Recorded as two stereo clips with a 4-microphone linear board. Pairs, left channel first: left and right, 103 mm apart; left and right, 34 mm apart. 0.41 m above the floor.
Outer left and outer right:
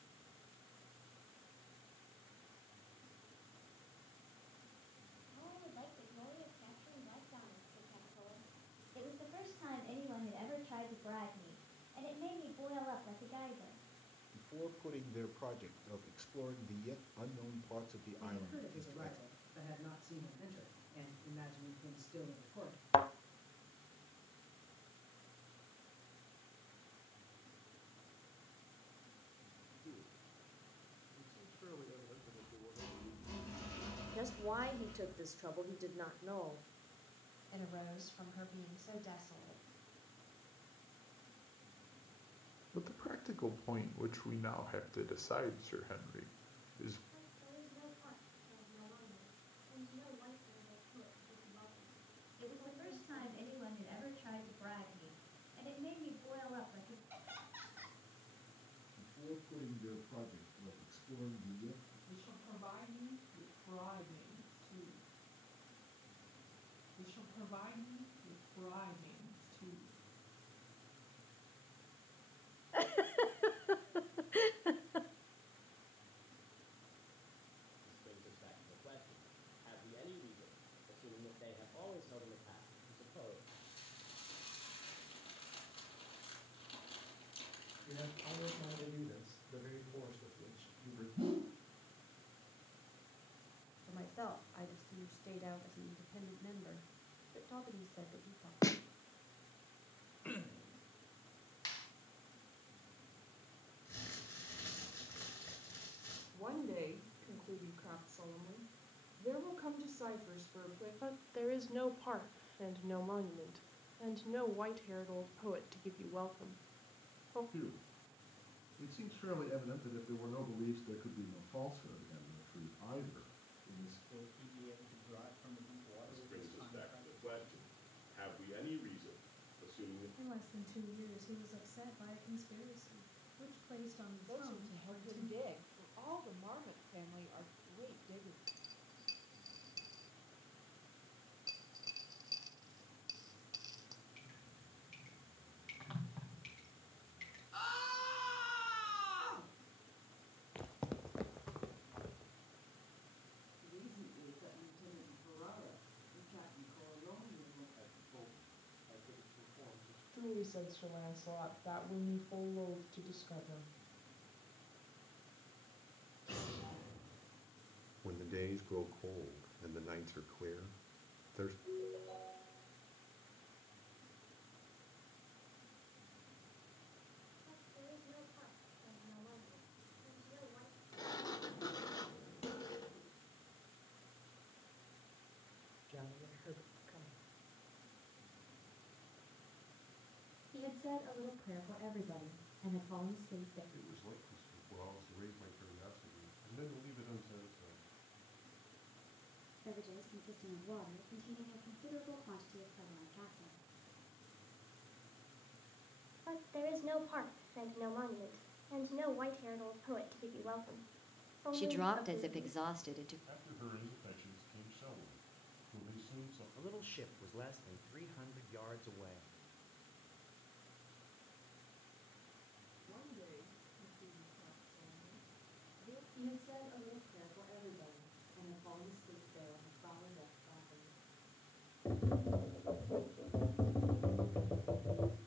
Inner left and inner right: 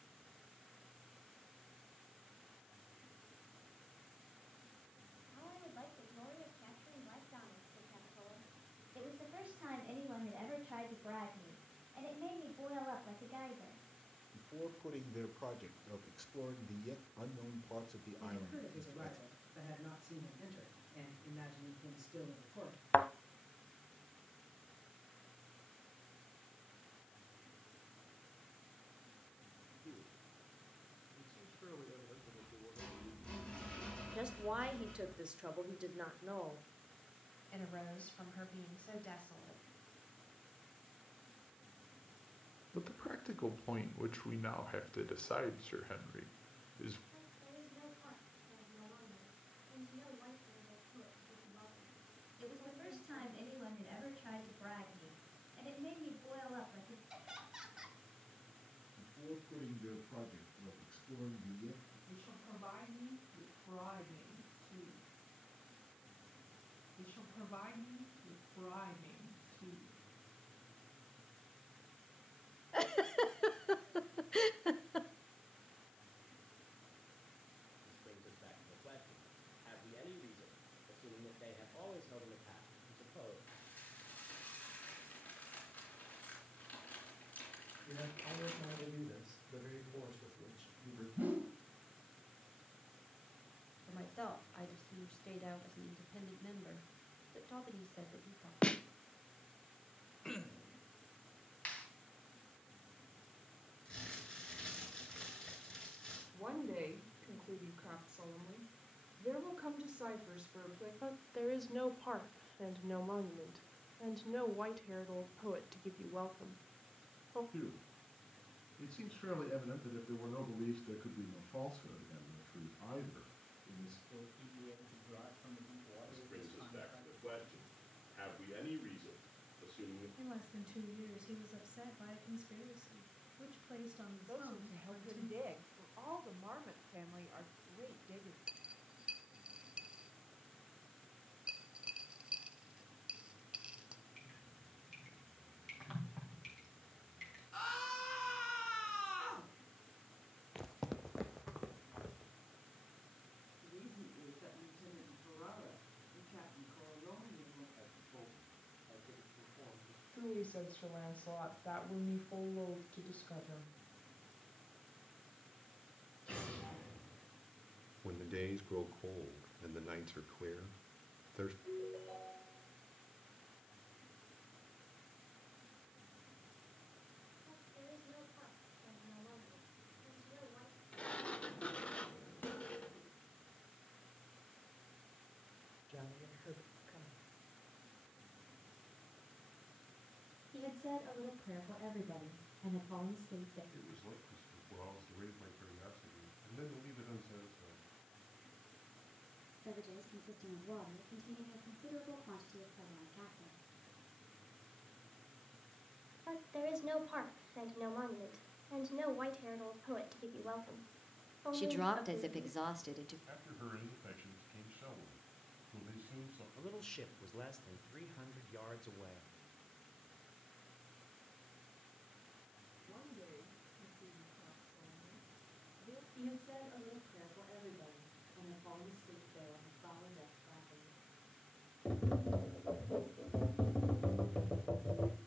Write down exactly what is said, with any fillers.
I like the glorious Neptune restaurant, said Petrol. It was the first time anyone had ever tried to bribe me, and it made me boil up like a geyser. Before putting their project of exploring the yet unknown parts of the they island heard of his arrival, but had not seen him enter, and imagining him still in the court. Just why he took this trouble he did not know. It arose from her being so desolate. But the practical point which we now have to decide, Sir Henry, is... Like there is no hut to have no owner, and no white bird or foot to bid welcome. It was the first time anyone had ever tried to bribe me, and it made me boil up like a... Before putting their project of exploring the yet... You shall provide me with bride maidens, too. You shall provide me with bride maidens, too. This brings us back to the question. Have we any reason, assuming that they have always held in the past, to suppose... We have countless known evidence, the very force with which you... For myself, I'd as sooner stayed out as an independent member, but Daubeny said that he thought... One day, concluded Kraft solemnly, there will come to Cyprus for a place... But there is no park, and no monument, and no white-haired old poet to give you welcome. Oh, Hugh, it seems fairly evident that if there were no beliefs, there could be no falsehood and no truth either. In this... Will he be able to draw it from the deep water? This brings us back to the question. Have we any reason, assuming that... In less than two years, he was upset by a conspiracy, which placed on the Those who to help him dig, for all the Marmot family are great diggers. The reason is that Lieutenant Varala and Captain Corolonian will... As you told me, I could have performed this... Truly, said Sir Lancelot, that were me full loath to discover. When the days grow cold and the nights are clear, there's... But there is no park and no monument, and no white... Johnny and Herbert are coming. He had said a little prayer for everybody, and had fallen asleep. It was like Christopher Quarles to raise my curiosity, and then to leave it unsatisfied. Beverages consisting of water containing a considerable quantity of carbonic acid. But there is no park, and no monument, and no white-haired old poet to give you welcome. Only she dropped as if exhausted into... After her and his affections came Selwyn, whom they soon saw... The little ship was less than three hundred yards away. One day, concluded Kraft solemnly, there... He had said a little prayer for everybody, and had fallen asleep there on the flower deck coffins.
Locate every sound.
5.3 s a woman speaking: 60° left (ahead or behind), 3 m
8.9 s a woman speaking: 25° right (ahead or behind), 2.5 m
14.3 s a man speaking: 5° left (ahead or behind), 1.1 m
18.2 s a man speaking: 5° right (ahead or behind), 5 m
22.9 s a thud: 60° left (ahead or behind), 0.6 m
29.8 s a man speaking: 20° left (ahead or behind), 1.5 m
32.1 s a rattle: 25° left (ahead or behind), 5 m
34.1 s a woman speaking: 30° right (ahead or behind), 1.1 m
37.5 s a woman speaking: 40° left (ahead or behind), 2.5 m
42.7 s a man speaking: 30° left (ahead or behind), 0.9 m
47.1 s a woman speaking: 10° right (ahead or behind), 6.5 m
52.4 s a woman speaking: 15° right (ahead or behind), 5.5 m
57.1 s laughter: 20° right (ahead or behind), 1.7 m
59.0 s a man speaking: 30° left (ahead or behind), 6 m
62.1 s a woman speaking: 35° left (ahead or behind), 3 m
67.0 s a woman speaking: 35° left (ahead or behind), 3 m
72.7 s a giggle: 20° left (ahead or behind), 0.5 m
77.8 s a man speaking: 35° left (ahead or behind), 1.3 m
83.5 s dishes clattering: 55° left (ahead or behind), 3 m
87.8 s a man speaking: 10° right (ahead or behind), 6 m
91.2 s a whoosh: 55° right (ahead or behind), 1.6 m
93.9 s a woman speaking: 25° left (ahead or behind), 1.5 m
98.6 s a snare drum: 30° left (ahead or behind), 0.6 m
100.2 s throat clearing: 15° left (ahead or behind), 0.6 m
101.7 s a clap: 40° left (ahead or behind), 3 m
103.8 s crumpling: 20° left (ahead or behind), 5.5 m
106.3 s a woman speaking: 25° right (ahead or behind), 1.7 m
111.0 s a woman speaking: centre (ahead or behind), 1.1 m
117.5 s a man speaking: 25° left (ahead or behind), 3.5 m
124.1 s a man speaking: 5° right (ahead or behind), 2 m
126.1 s a man speaking: 15° left (ahead or behind), 6.5 m
130.2 s a woman speaking: 30° right (ahead or behind), 2.5 m
134.3 s a woman speaking: 60° right (ahead or behind), 1.4 m
138.5 s a dropped coin: 35° right (ahead or behind), 0.7 m
144.2 s dripping: 5° left (ahead or behind), 4.5 m
147.5 s a scream: 5° left (ahead or behind), 5.5 m
150.6 s footsteps: 10° left (ahead or behind), 0.5 m; by 152.3 s 5° left (ahead or behind), 2.0 m
153.6 s a woman speaking: 50° left (ahead or behind), 3.5 m
157.8 s a man speaking: centre (ahead or behind), 7 m
160.1 s a woman speaking: 40° left (ahead or behind), 2.5 m
166.3 s an explosion: 30° left (ahead or behind), 4.5 m
168.0 s a man speaking: 30° right (ahead or behind), 1.0 m
171.6 s a ringtone: 45° left (ahead or behind), 4 m
177.4 s a woman speaking: 5° right (ahead or behind), 7 m
180.9 s a sliding door: 35° left (ahead or behind), 0.6 m
182.4 s a snare drum: 75° left (ahead or behind), 2 m
185.9 s a man speaking: 10° right (ahead or behind), 1.3 m
190.5 s a woman speaking: 10° left (ahead or behind), 5 m
193.7 s a man speaking: 25° left (ahead or behind), 2.5 m
199.6 s a woman speaking: 5° left (ahead or behind), 5 m
206.3 s a woman speaking: 20° right (ahead or behind), 1.6 m
211.5 s a woman speaking: 5° right (ahead or behind), 0.8 m
213.3 s a man speaking: 55° right (ahead or behind), 2.5 m
216.6 s a man speaking: 15° left (ahead or behind), 1.2 m
222.8 s a woman speaking: 15° right (ahead or behind), 6 m
226.2 s a woman speaking: 25° left (ahead or behind), 6 m
231.8 s tapping: 25° left (ahead or behind), 0.9 m